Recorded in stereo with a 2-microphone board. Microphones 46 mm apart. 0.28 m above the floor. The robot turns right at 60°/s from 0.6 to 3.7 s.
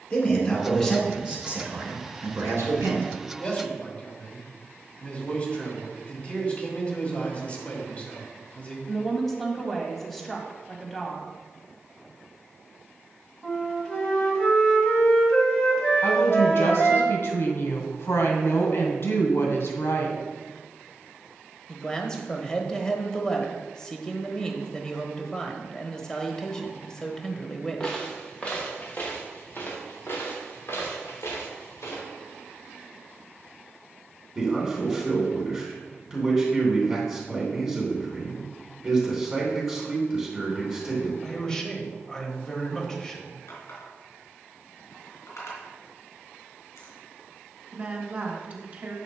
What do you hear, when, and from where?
0.1 s a man speaking: 160° left, 2.5 m; by 3.1 s 55° right, 2.5 m
3.4 s a man speaking: 15° left (ahead or behind), 2 m; by 8.8 s 25° left (ahead or behind), 2 m
8.9 s a woman speaking: 5° left (ahead or behind), 1.6 m
13.4 s a flute: 20° left (ahead or behind), 1.8 m
16.0 s a woman speaking: 60° left (ahead or behind), 2 m
21.7 s a man speaking: 15° left (ahead or behind), 1.0 m
27.8 s footsteps: 15° left (ahead or behind), 2.5 m; by 32.0 s 70° left (ahead or behind), 5 m
34.4 s a man speaking: 10° right (ahead or behind), 3 m
41.2 s a man speaking: 15° left (ahead or behind), 1.3 m
43.5 s a running tap: 75° left (ahead or behind), 3 m
47.7 s a woman speaking: 35° right (ahead or behind), 1.6 m